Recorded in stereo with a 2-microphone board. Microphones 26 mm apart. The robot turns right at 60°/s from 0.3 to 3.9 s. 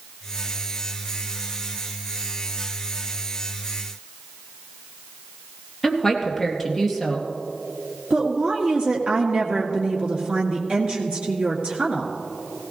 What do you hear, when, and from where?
5.8 s a woman speaking: centre (ahead or behind), 2.5 m
8.1 s a woman speaking: 55° right (ahead or behind), 1.8 m